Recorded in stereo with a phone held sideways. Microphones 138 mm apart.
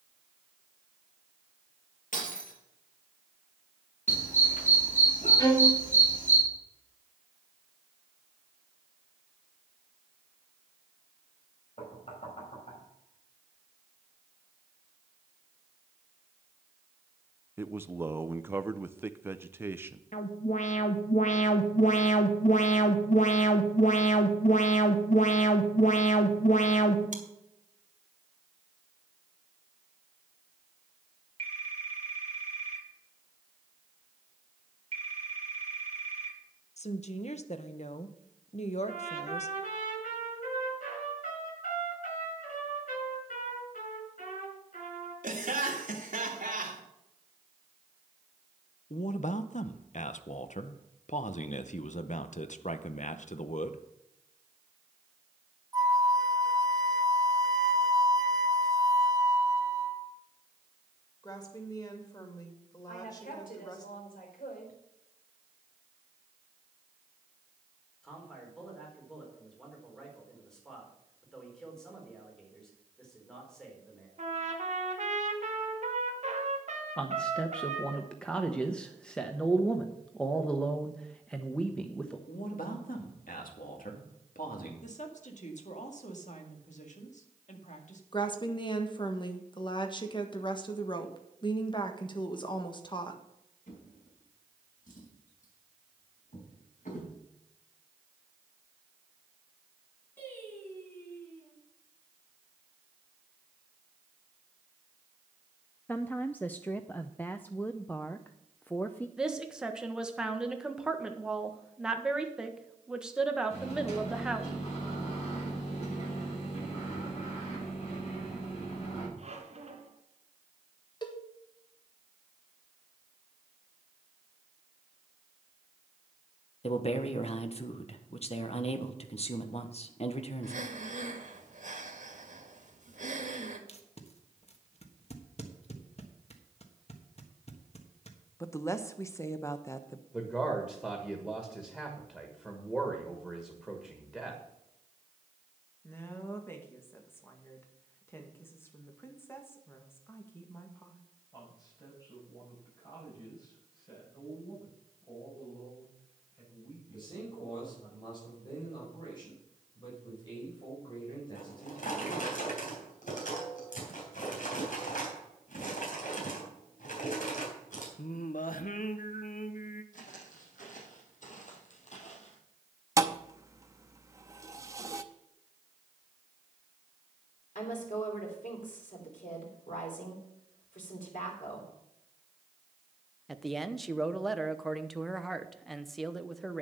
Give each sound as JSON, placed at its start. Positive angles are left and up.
{"t": 2.1, "sound": "breaking glass", "side_deg": 75, "distance_m": 4.0}
{"t": 4.1, "sound": "a dog barking", "side_deg": 60, "distance_m": 6.0}
{"t": 5.4, "sound": "a violin", "side_deg": 25, "distance_m": 2.0}
{"t": 11.8, "sound": "knocking", "side_deg": 50, "distance_m": 5.0}
{"t": 17.6, "sound": "a man speaking", "side_deg": -15, "distance_m": 0.6}
{"t": 20.1, "sound": "an alarm", "side_deg": 60, "distance_m": 1.1}
{"t": 27.1, "sound": "chewing", "side_deg": -65, "distance_m": 2.0}
{"t": 31.4, "sound": "a phone ringing", "side_deg": -50, "distance_m": 2.5}
{"t": 36.8, "sound": "a woman speaking", "side_deg": 55, "distance_m": 0.9}
{"t": 38.9, "sound": "a trumpet", "side_deg": 70, "distance_m": 6.0}
{"t": 45.2, "sound": "laughter", "side_deg": -85, "distance_m": 2.0}
{"t": 48.9, "sound": "a man speaking", "side_deg": 60, "distance_m": 0.7}
{"t": 55.7, "sound": "a flute", "side_deg": -25, "distance_m": 1.8}
{"t": 61.2, "sound": "a woman speaking", "side_deg": 25, "distance_m": 2.5}
{"t": 62.9, "sound": "a woman speaking", "side_deg": 85, "distance_m": 4.5}
{"t": 68.0, "sound": "a man speaking", "side_deg": 5, "distance_m": 4.5}
{"t": 74.2, "sound": "a trumpet", "side_deg": -55, "distance_m": 2.0}
{"t": 77.0, "sound": "a man speaking", "side_deg": 5, "distance_m": 0.9}
{"t": 82.3, "sound": "a man speaking", "side_deg": 80, "distance_m": 2.5}
{"t": 84.8, "sound": "a woman speaking", "side_deg": 60, "distance_m": 2.0}
{"t": 88.1, "sound": "a woman speaking", "side_deg": 35, "distance_m": 1.4}
{"t": 93.7, "sound": "a drawer", "side_deg": 70, "distance_m": 4.5}
{"t": 100.2, "sound": "singing", "side_deg": 10, "distance_m": 5.0}
{"t": 105.9, "sound": "a woman speaking", "side_deg": 10, "distance_m": 0.5}
{"t": 109.2, "sound": "a woman speaking", "side_deg": -5, "distance_m": 1.4}
{"t": 113.5, "sound": "a microwave", "side_deg": 50, "distance_m": 7.5}
{"t": 119.2, "sound": "a squeak", "side_deg": -50, "distance_m": 2.0}
{"t": 121.0, "sound": "a cowbell", "side_deg": 30, "distance_m": 1.5}
{"t": 126.6, "sound": "a man speaking", "side_deg": 50, "distance_m": 1.2}
{"t": 130.4, "sound": "breathing", "side_deg": -65, "distance_m": 1.7}
{"t": 133.7, "sound": "tape being pulled", "side_deg": 50, "distance_m": 1.3}
{"t": 138.4, "sound": "a woman speaking", "side_deg": 20, "distance_m": 0.7}
{"t": 140.1, "sound": "a man speaking", "side_deg": 5, "distance_m": 1.8}
{"t": 145.8, "sound": "a woman speaking", "side_deg": 15, "distance_m": 1.9}
{"t": 151.3, "sound": "a man speaking", "side_deg": 25, "distance_m": 6.5}
{"t": 156.9, "sound": "a man speaking", "side_deg": 35, "distance_m": 5.5}
{"t": 161.3, "sound": "a drawer", "side_deg": 70, "distance_m": 3.5}
{"t": 168.0, "sound": "singing", "side_deg": 75, "distance_m": 0.8}
{"t": 169.9, "sound": "footsteps", "side_deg": 65, "distance_m": 3.5}
{"t": 173.0, "sound": "a thud", "side_deg": -20, "distance_m": 0.7}
{"t": 177.6, "sound": "a woman speaking", "side_deg": 65, "distance_m": 3.5}
{"t": 183.3, "sound": "a man speaking", "side_deg": 0, "distance_m": 0.8}